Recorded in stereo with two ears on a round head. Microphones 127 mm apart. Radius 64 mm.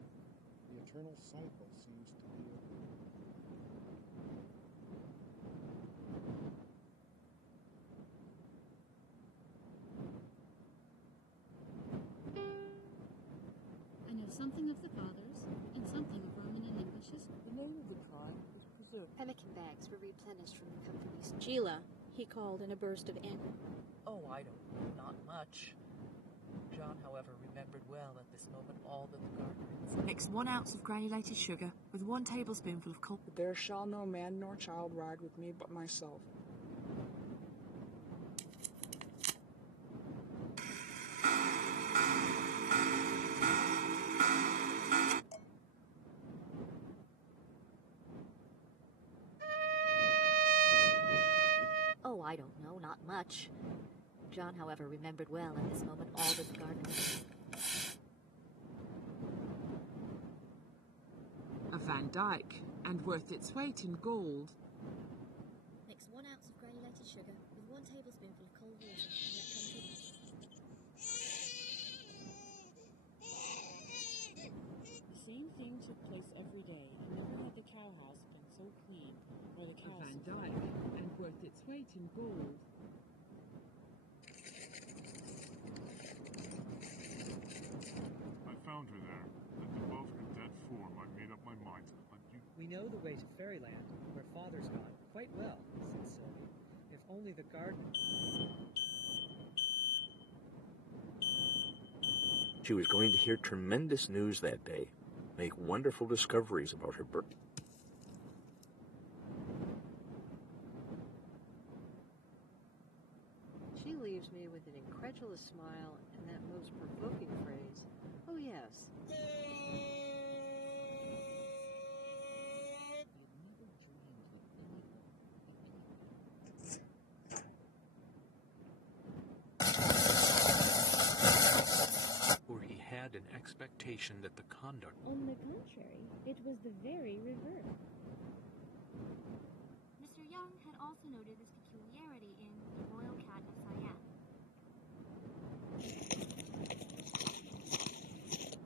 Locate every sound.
0.7 s a man speaking: 25° right (ahead or behind)
12.4 s a piano: 50° right (ahead or behind)
14.1 s a woman speaking: 40° left (ahead or behind)
17.4 s a woman speaking: 20° left (ahead or behind)
19.2 s a woman speaking: 30° right (ahead or behind)
21.4 s a woman speaking: 40° right (ahead or behind)
24.1 s a woman speaking: 10° right (ahead or behind)
30.1 s a woman speaking: 15° right (ahead or behind)
33.3 s a woman speaking: 10° left (ahead or behind)
38.4 s tape being pulled: 45° right (ahead or behind)
40.6 s a chime: 65° right (ahead or behind)
45.3 s dishes clattering: 50° left (ahead or behind)
49.4 s a trumpet: 60° right (ahead or behind)
52.0 s a woman speaking: 5° right (ahead or behind)
56.2 s a splash: 5° right (ahead or behind)
61.7 s a woman speaking: 25° right (ahead or behind)
65.9 s a woman speaking: 30° right (ahead or behind)
68.8 s a baby crying: 55° left (ahead or behind)
75.1 s a woman speaking: 35° left (ahead or behind)
79.8 s a woman speaking: 55° left (ahead or behind)
84.2 s keys jangling: 50° left (ahead or behind)
88.5 s a man speaking: 10° right (ahead or behind)
92.6 s a man speaking: 30° right (ahead or behind)
97.9 s an alarm: 80° left
102.7 s a man speaking: 10° left (ahead or behind)
107.3 s a crack: 55° left (ahead or behind)
113.8 s a woman speaking: 10° left (ahead or behind)
119.1 s a shout: 85° left
123.1 s a man speaking: 35° left (ahead or behind)
126.5 s a cupboard door: 55° left (ahead or behind)
129.6 s crumpling: 25° left (ahead or behind)
132.5 s a man speaking: centre (ahead or behind)
135.1 s a woman speaking: 65° left (ahead or behind)
140.0 s a woman speaking: 10° left (ahead or behind)
145.8 s chewing: 70° left (ahead or behind)